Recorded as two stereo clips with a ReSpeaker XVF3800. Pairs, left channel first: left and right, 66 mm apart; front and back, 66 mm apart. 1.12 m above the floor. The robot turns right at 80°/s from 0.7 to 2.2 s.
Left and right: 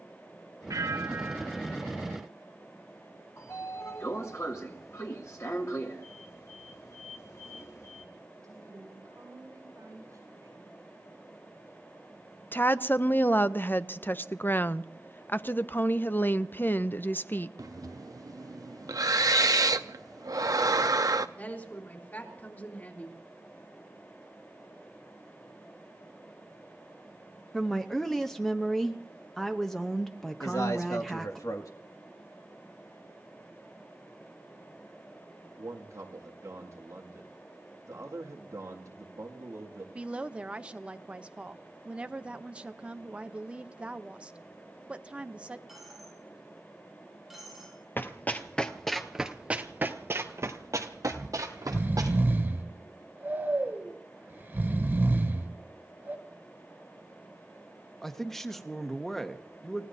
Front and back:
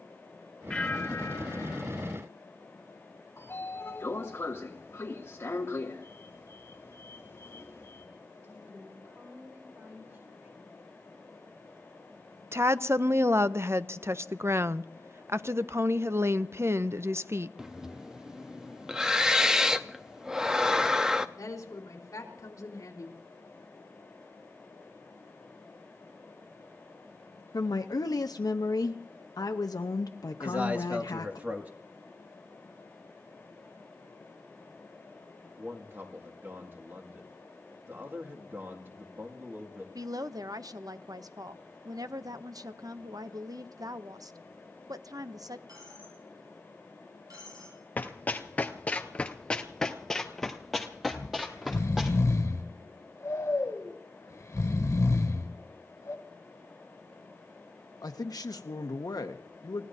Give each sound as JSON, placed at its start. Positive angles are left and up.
{"t": 0.7, "sound": "a bell", "azimuth_deg": -75, "distance_m": 0.5}
{"t": 3.4, "sound": "a sliding door", "azimuth_deg": 50, "distance_m": 2.5}
{"t": 8.3, "sound": "a woman speaking", "azimuth_deg": -130, "distance_m": 8.5}
{"t": 12.5, "sound": "a woman speaking", "azimuth_deg": 140, "distance_m": 0.6}
{"t": 17.6, "sound": "breathing", "azimuth_deg": -100, "distance_m": 0.8}
{"t": 21.4, "sound": "a woman speaking", "azimuth_deg": 25, "distance_m": 4.0}
{"t": 27.5, "sound": "a woman speaking", "azimuth_deg": 5, "distance_m": 0.8}
{"t": 30.4, "sound": "a man speaking", "azimuth_deg": 115, "distance_m": 2.0}
{"t": 35.6, "sound": "a man speaking", "azimuth_deg": -130, "distance_m": 2.0}
{"t": 40.0, "sound": "a woman speaking", "azimuth_deg": -165, "distance_m": 0.7}
{"t": 45.7, "sound": "a dropped coin", "azimuth_deg": 180, "distance_m": 8.0}
{"t": 48.0, "sound": "running footsteps", "azimuth_deg": 45, "distance_m": 1.4}
{"t": 51.1, "sound": "snoring", "azimuth_deg": -35, "distance_m": 1.7}
{"t": 58.0, "sound": "a man speaking", "azimuth_deg": 5, "distance_m": 1.4}